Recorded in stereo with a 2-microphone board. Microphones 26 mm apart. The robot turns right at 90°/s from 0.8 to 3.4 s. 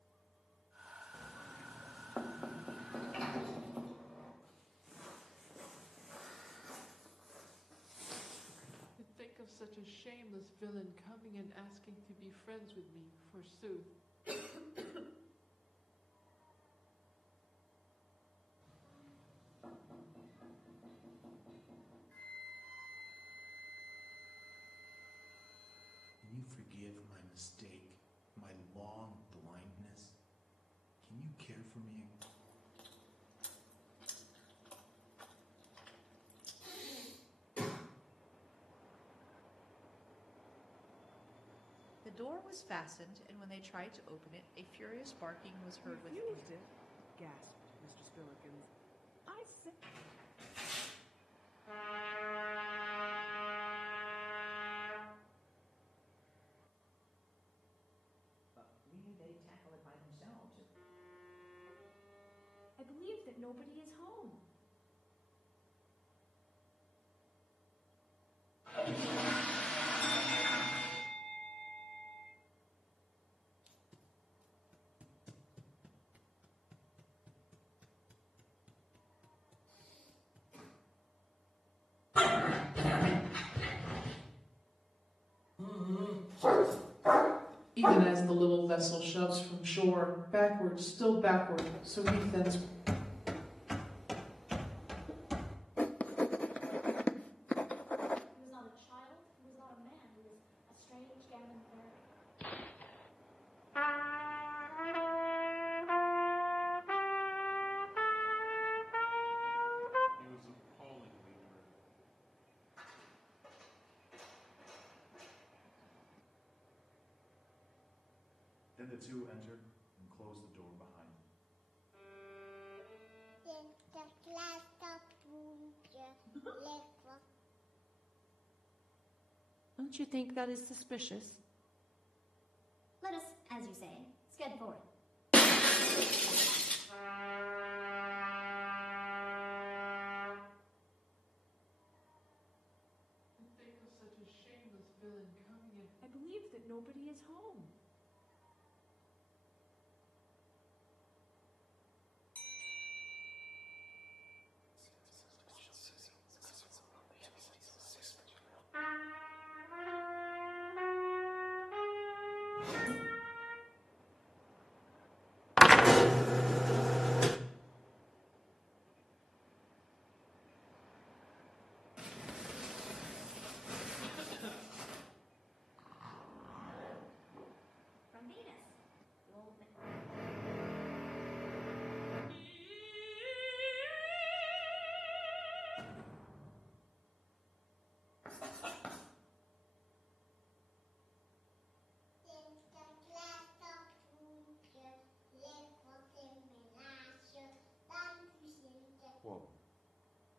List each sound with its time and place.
1.1 s knocking: 10° left (ahead or behind), 1.4 m; by 3.9 s 35° right (ahead or behind), 1.4 m
2.9 s a sliding door: 110° left, 3.5 m; by 4.3 s 160° left, 3.5 m
4.4 s footsteps: 15° left (ahead or behind), 5 m; by 8.9 s centre (ahead or behind), 2 m
9.0 s a woman speaking: 5° right (ahead or behind), 1.1 m
14.3 s a cough: 70° right (ahead or behind), 1.8 m
18.6 s knocking: 35° right (ahead or behind), 6.5 m
22.1 s a flute: 65° left (ahead or behind), 1.9 m
26.2 s a man speaking: 15° left (ahead or behind), 1.7 m
32.2 s chewing: 55° left (ahead or behind), 1.2 m
36.6 s breathing: 70° left (ahead or behind), 4 m
42.0 s a woman speaking: 15° left (ahead or behind), 0.7 m
45.8 s a woman speaking: 70° right (ahead or behind), 0.5 m
49.8 s tearing paper: 10° left (ahead or behind), 7 m
51.7 s a trumpet: 55° left (ahead or behind), 6 m
58.5 s a man speaking: 30° left (ahead or behind), 1.9 m
60.8 s a violin: 10° right (ahead or behind), 3 m
62.8 s a woman speaking: 75° left (ahead or behind), 2 m
68.7 s a toilet flushing: 80° left, 3 m
70.0 s a bell: 70° left (ahead or behind), 4.5 m
73.7 s tape being pulled: 55° right (ahead or behind), 1.0 m
79.7 s breathing: 80° left, 6.5 m
82.2 s a dog barking: 70° left (ahead or behind), 4.5 m
85.6 s a dog barking: centre (ahead or behind), 2.5 m
87.8 s a woman speaking: 20° left (ahead or behind), 3.5 m
91.6 s running footsteps: 10° right (ahead or behind), 1.4 m; by 95.5 s 10° left (ahead or behind), 3 m
95.8 s writing: 70° left (ahead or behind), 0.5 m
98.3 s a woman speaking: 65° left (ahead or behind), 4.5 m
102.4 s a gunshot: 80° left, 0.5 m
103.8 s a trumpet: 60° left (ahead or behind), 0.7 m
110.2 s a man speaking: 15° left (ahead or behind), 2.5 m
112.8 s a dropped coin: 15° left (ahead or behind), 9 m
118.8 s a man speaking: 30° left (ahead or behind), 3 m
121.9 s a violin: 10° left (ahead or behind), 8.5 m
123.5 s singing: 55° right (ahead or behind), 0.6 m
126.3 s a giggle: 30° left (ahead or behind), 1.7 m
129.8 s a woman speaking: 50° right (ahead or behind), 0.5 m
133.0 s a woman speaking: 10° left (ahead or behind), 1.5 m
135.3 s breaking glass: 65° left (ahead or behind), 1.3 m
136.9 s a trumpet: 50° left (ahead or behind), 5 m
143.4 s a woman speaking: 30° left (ahead or behind), 8 m
146.0 s a woman speaking: 30° right (ahead or behind), 0.9 m
152.3 s a bell: 80° left, 1.6 m
154.8 s whispering: 20° left (ahead or behind), 0.9 m
158.7 s a trumpet: 30° right (ahead or behind), 3.5 m
162.6 s a zipper: 20° left (ahead or behind), 7.5 m
165.6 s a drill: 10° left (ahead or behind), 0.7 m
172.0 s crumpling: 35° right (ahead or behind), 1.8 m
174.0 s a cough: 70° left (ahead or behind), 1.7 m
175.8 s a zipper: 35° right (ahead or behind), 5 m
178.1 s a woman speaking: 40° left (ahead or behind), 2.5 m
179.8 s a drill: 5° right (ahead or behind), 6 m
182.3 s singing: 5° right (ahead or behind), 1.5 m
185.8 s an explosion: centre (ahead or behind), 1.3 m
188.2 s writing: 60° left (ahead or behind), 2.5 m
192.2 s singing: 10° right (ahead or behind), 4 m
199.2 s a man speaking: 20° left (ahead or behind), 1.1 m